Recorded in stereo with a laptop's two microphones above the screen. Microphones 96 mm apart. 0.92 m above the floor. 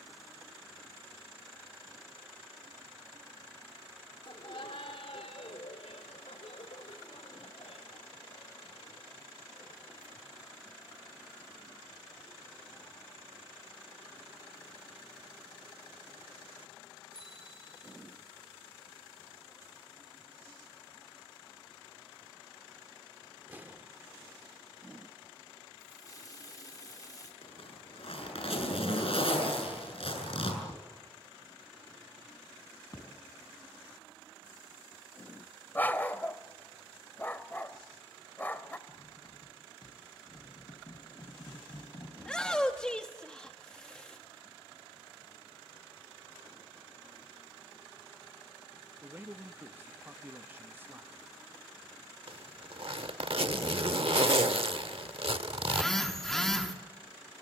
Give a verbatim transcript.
The rate of increase of population is slackening.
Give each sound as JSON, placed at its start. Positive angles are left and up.
{"t": 4.2, "sound": "laughter", "side_deg": 55, "distance_m": 2.5}
{"t": 17.1, "sound": "a bicycle bell", "side_deg": 50, "distance_m": 6.0}
{"t": 23.5, "sound": "an explosion", "side_deg": -20, "distance_m": 2.0}
{"t": 25.8, "sound": "a running tap", "side_deg": 35, "distance_m": 4.0}
{"t": 27.4, "sound": "a zipper", "side_deg": 65, "distance_m": 7.5}
{"t": 30.7, "sound": "hammering", "side_deg": 35, "distance_m": 6.5}
{"t": 35.8, "sound": "a dog barking", "side_deg": 15, "distance_m": 1.4}
{"t": 38.9, "sound": "cutlery clinking", "side_deg": 45, "distance_m": 4.0}
{"t": 42.2, "sound": "a shout", "side_deg": 10, "distance_m": 1.2}
{"t": 49.0, "sound": "a man speaking", "side_deg": -20, "distance_m": 1.1}
{"t": 52.3, "sound": "a zipper", "side_deg": -65, "distance_m": 1.0}
{"t": 55.6, "sound": "a phone buzzing", "side_deg": 5, "distance_m": 1.4}